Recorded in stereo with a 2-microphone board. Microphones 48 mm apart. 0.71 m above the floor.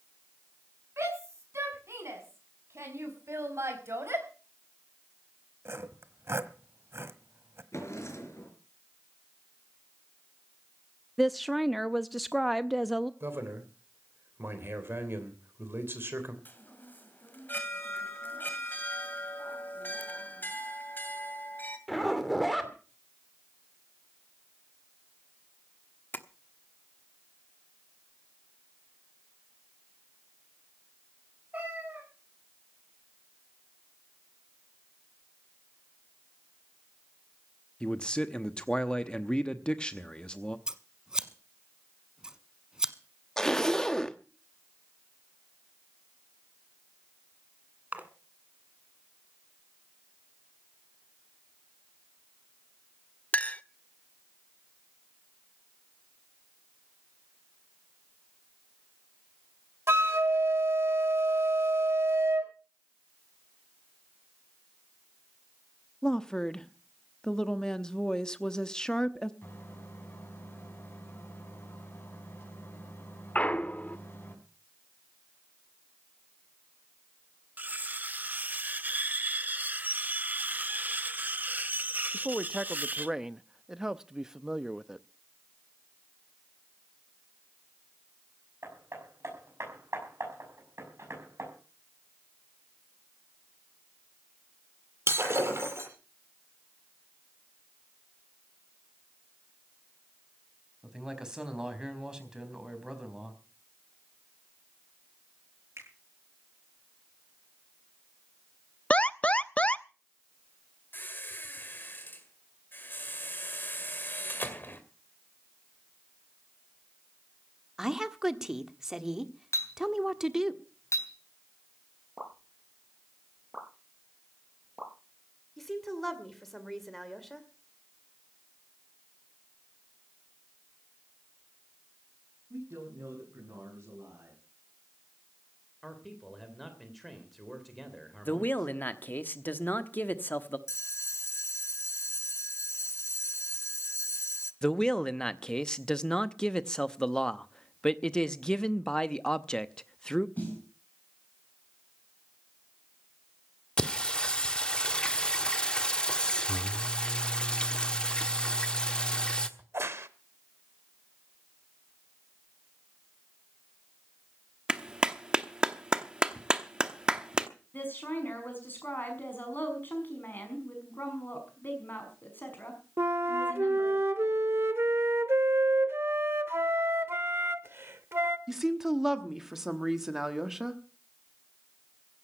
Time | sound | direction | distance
1.0 | a shout | 75° right (ahead or behind) | 8.5 m
5.7 | sawing | 60° right (ahead or behind) | 1.2 m
7.7 | a drawer | 80° left | 4.5 m
11.2 | a woman speaking | centre (ahead or behind) | 0.6 m
13.2 | a man speaking | 55° right (ahead or behind) | 3 m
16.4 | a chime | 40° left (ahead or behind) | 2 m
21.9 | a zipper | centre (ahead or behind) | 2.5 m
26.1 | tapping | 45° left (ahead or behind) | 1.1 m
31.5 | a cat meowing | 35° right (ahead or behind) | 8 m
37.8 | a man speaking | 20° left (ahead or behind) | 0.9 m
40.7 | scissors | 15° right (ahead or behind) | 1.1 m
43.4 | a zipper | 10° left (ahead or behind) | 1.0 m
47.9 | a splash | 35° right (ahead or behind) | 1.7 m
53.3 | a clink | 30° left (ahead or behind) | 0.6 m
59.9 | a flute | 65° right (ahead or behind) | 1.2 m
66.0 | a woman speaking | 15° left (ahead or behind) | 0.9 m
69.4 | a microwave | 55° left (ahead or behind) | 4.5 m
73.3 | a clunk | 35° left (ahead or behind) | 0.9 m
77.6 | cutlery clinking | 40° right (ahead or behind) | 0.5 m
82.1 | a man speaking | 10° right (ahead or behind) | 0.6 m
88.6 | hammering | 80° right | 5.5 m
95.1 | breaking glass | 65° right (ahead or behind) | 9.5 m
100.8 | a man speaking | 10° right (ahead or behind) | 4 m
105.8 | a finger snap | 75° right (ahead or behind) | 9 m
108.9 | an alarm | 30° left (ahead or behind) | 0.6 m
110.9 | a squeak | 50° left (ahead or behind) | 2.5 m
117.8 | a woman speaking | 10° right (ahead or behind) | 1.5 m
119.5 | a clink | 85° left | 3.5 m
122.2 | a pop | 20° right (ahead or behind) | 6.5 m
125.6 | a woman speaking | 5° left (ahead or behind) | 2 m
132.5 | a man speaking | 65° right (ahead or behind) | 7.5 m
135.8 | a man speaking | centre (ahead or behind) | 3 m
138.2 | a man speaking | 45° left (ahead or behind) | 1.2 m
140.7 | a bell | 70° left (ahead or behind) | 0.7 m
144.6 | a man speaking | 15° left (ahead or behind) | 0.7 m
150.4 | a snare drum | 35° left (ahead or behind) | 6 m
153.8 | singing | 20° left (ahead or behind) | 1.2 m
159.6 | a crack | 65° right (ahead or behind) | 0.9 m
164.7 | a clap | 15° right (ahead or behind) | 1.0 m
167.7 | a woman speaking | 40° left (ahead or behind) | 5.5 m
173.0 | a flute | 60° right (ahead or behind) | 1.0 m
178.5 | a woman speaking | 5° right (ahead or behind) | 1.4 m